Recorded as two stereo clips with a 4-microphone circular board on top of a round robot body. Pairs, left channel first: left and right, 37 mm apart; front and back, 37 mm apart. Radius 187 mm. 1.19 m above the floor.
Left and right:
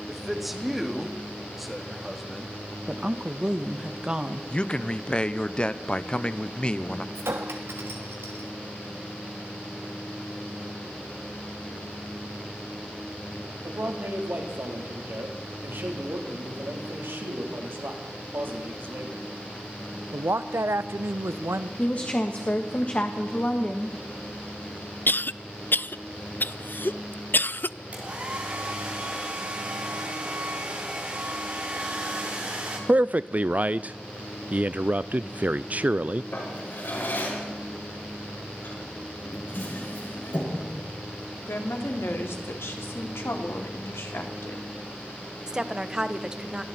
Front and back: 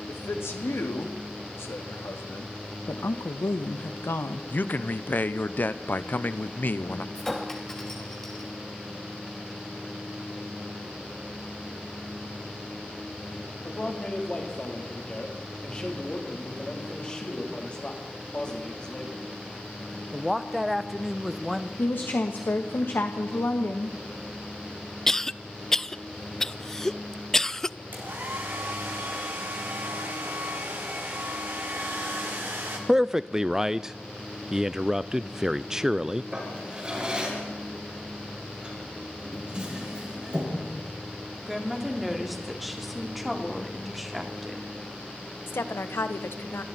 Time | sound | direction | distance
0.1 | a man speaking | 5° right | 2 m
2.9 | a woman speaking | 20° right | 1.0 m
4.5 | a man speaking | 30° left | 0.9 m
7.2 | a clink | 80° right | 1.3 m
13.6 | a man speaking | 65° right | 3.5 m
20.1 | a man speaking | 95° right | 0.8 m
21.8 | a woman speaking | 35° left | 1.2 m
25.1 | a cough | 75° left | 0.6 m
27.9 | a hair dryer | 145° right | 1.7 m
32.9 | a man speaking | 110° right | 0.6 m
36.3 | a drawer | 115° left | 9.5 m
41.5 | a woman speaking | 90° left | 2.5 m
45.5 | a woman speaking | 20° right | 1.0 m